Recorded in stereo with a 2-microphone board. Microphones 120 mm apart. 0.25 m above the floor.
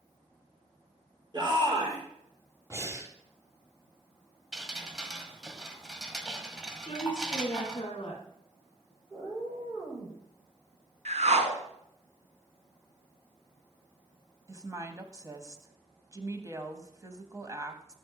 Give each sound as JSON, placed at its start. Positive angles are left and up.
{"t": 1.3, "sound": "a shout", "side_deg": -40, "distance_m": 5.0}
{"t": 2.7, "sound": "breathing", "side_deg": -25, "distance_m": 1.4}
{"t": 4.5, "sound": "dripping", "side_deg": -5, "distance_m": 1.5}
{"t": 6.8, "sound": "a woman speaking", "side_deg": 40, "distance_m": 1.8}
{"t": 9.1, "sound": "a cat meowing", "side_deg": -30, "distance_m": 5.0}
{"t": 11.1, "sound": "a whoosh", "side_deg": -65, "distance_m": 1.4}
{"t": 14.5, "sound": "a woman speaking", "side_deg": -25, "distance_m": 1.3}